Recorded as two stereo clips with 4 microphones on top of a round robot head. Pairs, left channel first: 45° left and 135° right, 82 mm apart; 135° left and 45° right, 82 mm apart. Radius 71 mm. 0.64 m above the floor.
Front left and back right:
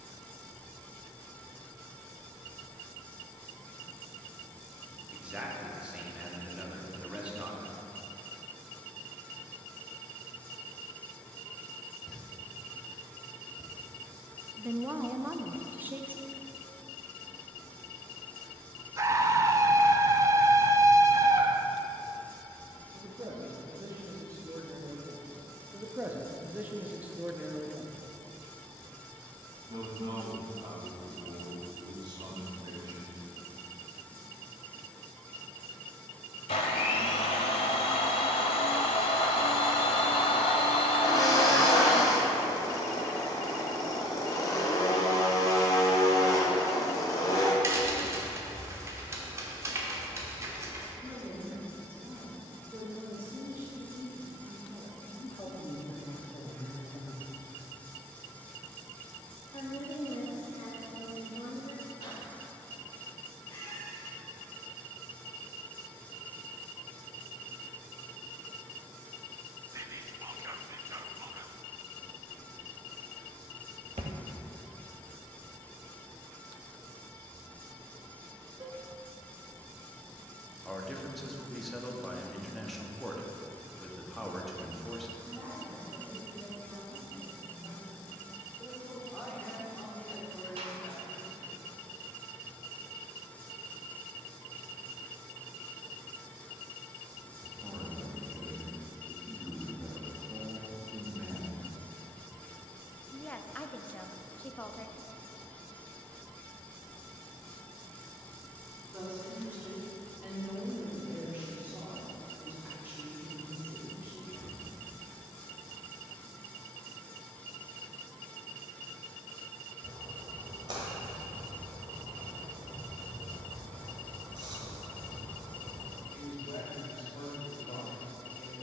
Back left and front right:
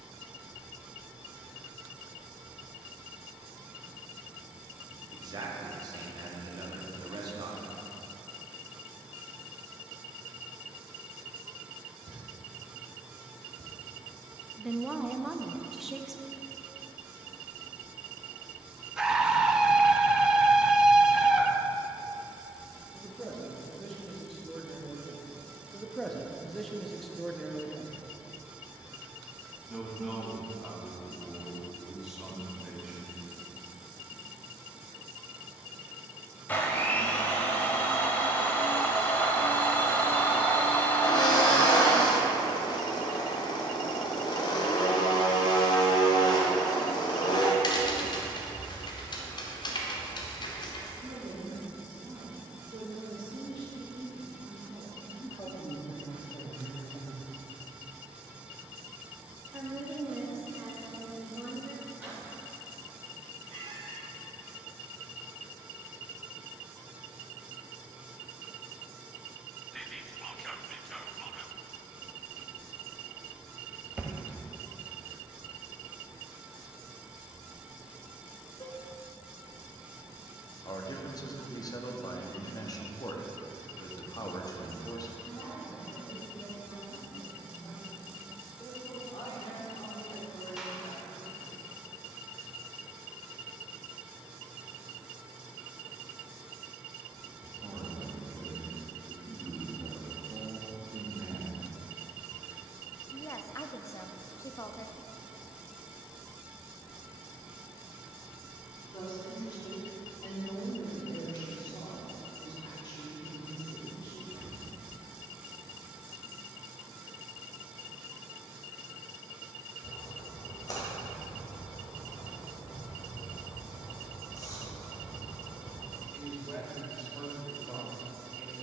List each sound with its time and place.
5.1 s a man speaking: 60° right, 1.1 m
12.1 s a pop: 40° right, 1.0 m
14.6 s a woman speaking: 125° right, 0.5 m
19.0 s a scream: 120° right, 0.7 m
22.9 s a man speaking: 140° right, 1.0 m
25.7 s a man speaking: 140° right, 0.6 m
29.7 s a man speaking: 130° right, 1.8 m
36.5 s a blender: 65° left, 0.7 m
41.0 s a drill: 100° left, 1.1 m
47.6 s a crack: 170° left, 1.0 m
51.0 s a woman speaking: 70° right, 2 m
55.2 s a man speaking: 90° left, 1.2 m
59.5 s a woman speaking: 15° left, 2.5 m
62.0 s a microwave: 25° left, 2.5 m
63.5 s a squeak: 5° right, 1.9 m
69.7 s whispering: 140° right, 0.6 m
74.0 s a thud: 125° right, 0.6 m
78.6 s a cowbell: straight behind, 1.8 m
80.7 s a man speaking: 135° left, 1.0 m
85.2 s a woman speaking: 170° right, 2.5 m
89.1 s a man speaking: 125° left, 2.5 m
90.6 s a gunshot: 130° right, 0.8 m
97.4 s a man speaking: 60° right, 1.3 m
103.1 s a woman speaking: 110° left, 0.6 m
108.9 s a woman speaking: 160° left, 2.5 m
114.3 s an explosion: 5° right, 2 m
119.8 s a splash: 175° right, 1.7 m
126.1 s a man speaking: 35° left, 2.5 m